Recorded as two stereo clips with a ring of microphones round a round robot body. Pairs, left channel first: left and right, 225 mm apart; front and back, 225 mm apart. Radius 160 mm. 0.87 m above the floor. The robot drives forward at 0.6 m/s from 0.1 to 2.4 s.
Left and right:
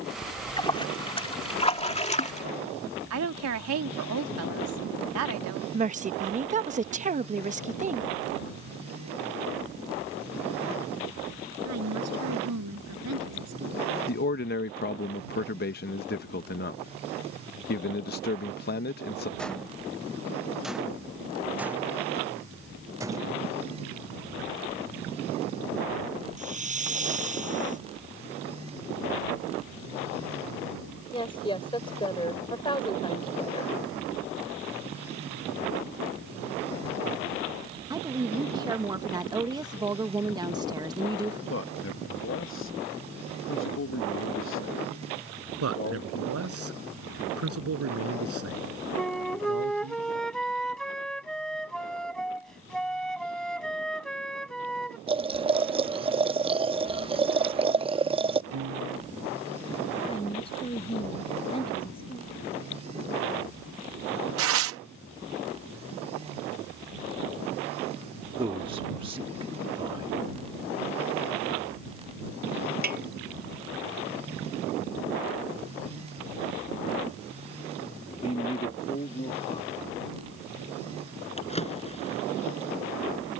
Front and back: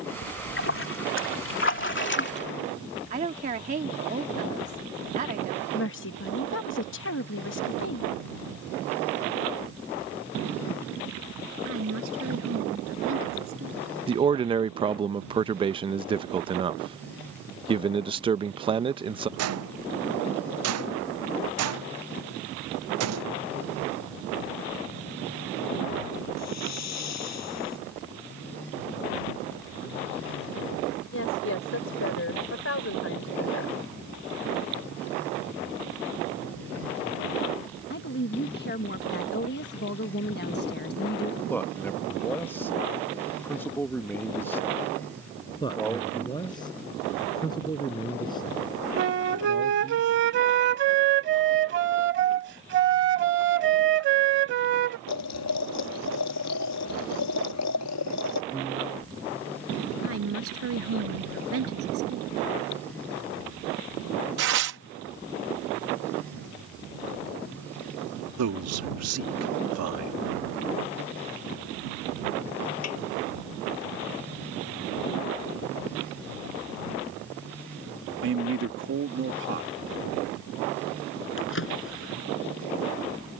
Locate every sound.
0.2 s a splash: 20° left; by 2.5 s 35° left
3.1 s a woman speaking: 115° right
5.7 s a woman speaking: 35° right
11.7 s a woman speaking: 130° right
14.1 s a man speaking: 120° left
19.4 s footsteps: straight behind; by 23.3 s 170° right
26.4 s a hiss: 35° right
31.1 s a woman speaking: 25° left
37.9 s a woman speaking: 20° right
41.5 s a man speaking: 80° left
45.6 s a man speaking: 80° right
49.0 s a flute: 175° left
55.1 s boiling: 20° right
58.5 s a piano: 80° right
60.0 s a woman speaking: 165° left
64.4 s tearing paper: 130° right
68.4 s a man speaking: 165° right
72.8 s a snare drum: 45° right
78.2 s a man speaking: 155° left
81.4 s a drawer: 30° left